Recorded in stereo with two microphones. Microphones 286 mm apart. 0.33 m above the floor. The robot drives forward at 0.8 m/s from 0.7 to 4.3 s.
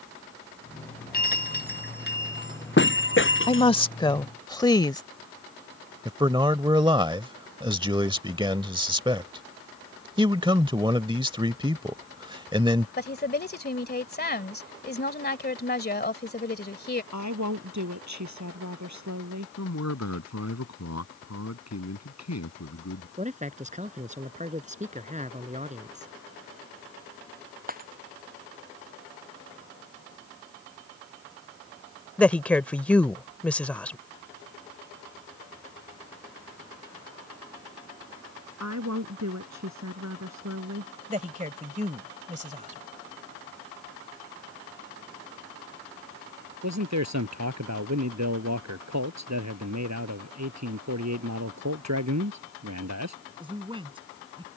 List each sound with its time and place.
1.1 s a bell: 30° left (ahead or behind); by 3.7 s 45° left (ahead or behind)
3.5 s a woman speaking: 20° left (ahead or behind); by 5.0 s 15° left (ahead or behind)
6.0 s a man speaking: 15° right (ahead or behind)
13.0 s a woman speaking: 35° left (ahead or behind)
17.1 s a woman speaking: 75° right (ahead or behind)
19.6 s a man speaking: 70° left (ahead or behind)
23.2 s a man speaking: 25° right (ahead or behind)
27.7 s breaking glass: 30° right (ahead or behind)
32.2 s a woman speaking: 5° left (ahead or behind)
38.6 s a woman speaking: 75° right (ahead or behind)
41.1 s a woman speaking: 25° right (ahead or behind)
46.6 s a man speaking: 70° right (ahead or behind)
53.4 s a man speaking: 15° right (ahead or behind)